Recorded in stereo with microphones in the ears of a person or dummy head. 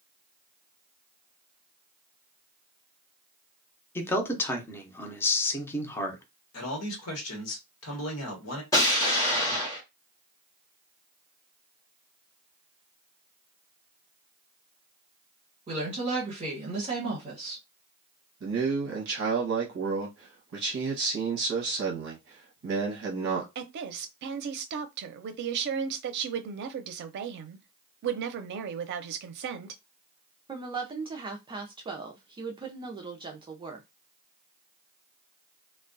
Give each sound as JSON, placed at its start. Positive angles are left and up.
{"t": 4.0, "sound": "a man speaking", "side_deg": 10, "distance_m": 0.5}
{"t": 6.5, "sound": "a man speaking", "side_deg": 75, "distance_m": 1.0}
{"t": 8.7, "sound": "an explosion", "side_deg": 20, "distance_m": 1.2}
{"t": 15.7, "sound": "a woman speaking", "side_deg": -30, "distance_m": 1.2}
{"t": 18.4, "sound": "a man speaking", "side_deg": -50, "distance_m": 0.8}
{"t": 23.6, "sound": "a woman speaking", "side_deg": -60, "distance_m": 0.5}
{"t": 30.5, "sound": "a woman speaking", "side_deg": -20, "distance_m": 0.5}